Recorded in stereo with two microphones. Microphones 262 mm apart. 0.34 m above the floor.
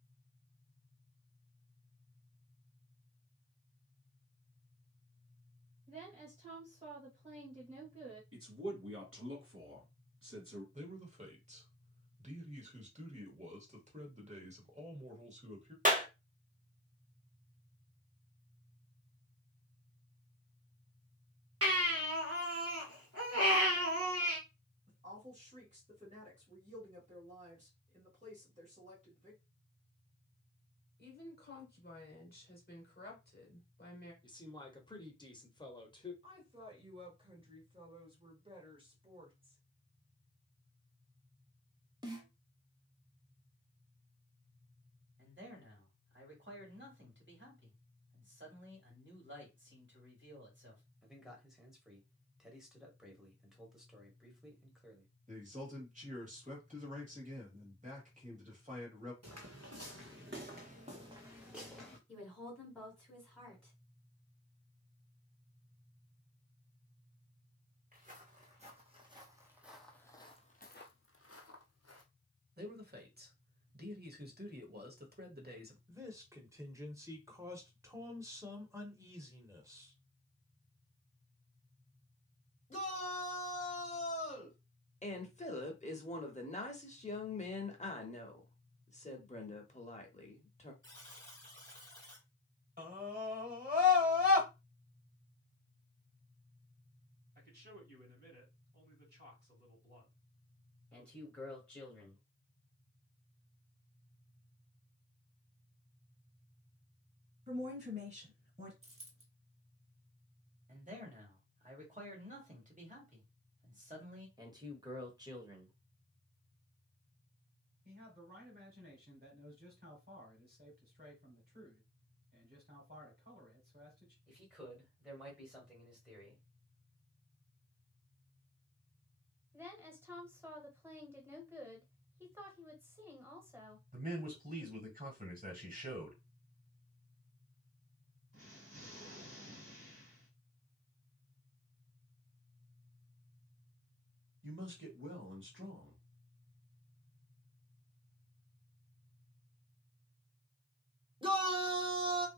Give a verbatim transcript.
Then, as Tom saw the playing did no good... It's wood we ought to look for, said Sir... They were the Fates, deities whose duty it was to thread the days of all mortals who appear... With awful shrieks, the fanatics were yielding up their lives in the place of their selected victim. Even concubinage has been corrupted by mar- You seem like a pretty decent fellow, too. I thought you upcountry fellows were better sports. And there now, I required nothing to be happy. And suddenly a new light seemed to reveal itself. Having got his hands free, Teddy stood up bravely and told the story briefly and clearly. The exultant cheer swept through the ranks again, and back came the defiant rebel. He would hold them both to his heart. They were the Fates, deities whose duty it was to thread the days of... This contingency caused Tom some uneasiness. Goal! And Philip is one of the nicest young men I know, said Brenda politely. Tur- Uh, I could show it you in a minute, only the chalk's a little blunt. And two girl children. For more information, or... And there now, I required nothing to be happy. And suddenly... And two girl children. He had the right imagination that knows just how far it is safe to stray from the truth. And just how far to color it so as to... Ch- if he could, there might be something in his theory. Then, as Tom saw the playing did no good, he thought he would sing also. The man was pleased with the confidence that she showed. You must get well and strong.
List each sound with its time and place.
5.9 s a woman speaking: 25° right (ahead or behind), 1.4 m
8.3 s a man speaking: 55° right (ahead or behind), 1.9 m
10.7 s a man speaking: 25° right (ahead or behind), 1.2 m
15.8 s a clap: 30° right (ahead or behind), 0.9 m
21.6 s a baby crying: 60° right (ahead or behind), 1.6 m
24.9 s a woman speaking: 25° right (ahead or behind), 1.9 m
31.0 s a woman speaking: 35° left (ahead or behind), 1.4 m
34.2 s a man speaking: 15° left (ahead or behind), 0.8 m
36.2 s a woman speaking: 20° right (ahead or behind), 1.3 m
42.0 s a snare drum: 15° right (ahead or behind), 0.8 m
45.2 s a man speaking: 45° right (ahead or behind), 2.0 m
51.0 s a man speaking: centre (ahead or behind), 1.3 m
55.3 s a man speaking: 30° right (ahead or behind), 1.7 m
59.2 s footsteps: 75° right (ahead or behind), 1.4 m; by 62.0 s 5° left (ahead or behind), 1.5 m
62.1 s a woman speaking: centre (ahead or behind), 2 m
67.9 s footsteps: 30° right (ahead or behind), 1.5 m; by 72.1 s 75° left (ahead or behind), 1.0 m
72.6 s a man speaking: 40° right (ahead or behind), 1.0 m
75.9 s a man speaking: 10° right (ahead or behind), 1.0 m
82.7 s a shout: 25° left (ahead or behind), 1.2 m
85.0 s a woman speaking: 25° left (ahead or behind), 0.9 m
90.8 s a buzzer: 45° right (ahead or behind), 2 m
92.8 s a scream: 35° right (ahead or behind), 1.7 m
97.3 s a man speaking: 40° right (ahead or behind), 2.5 m
100.9 s a man speaking: 5° left (ahead or behind), 2 m
107.5 s a woman speaking: 25° right (ahead or behind), 1.8 m
108.8 s a dropped coin: 55° right (ahead or behind), 1.0 m
110.7 s a man speaking: 30° right (ahead or behind), 1.4 m
114.4 s a man speaking: 15° right (ahead or behind), 0.9 m
117.8 s a man speaking: 35° right (ahead or behind), 1.9 m
124.3 s a man speaking: 5° right (ahead or behind), 2 m
129.5 s a woman speaking: 10° right (ahead or behind), 1.1 m
133.9 s a man speaking: 30° right (ahead or behind), 1.6 m
138.3 s an explosion: 55° right (ahead or behind), 2 m
144.4 s a man speaking: 45° right (ahead or behind), 1.4 m
151.2 s a shout: 20° right (ahead or behind), 1.0 m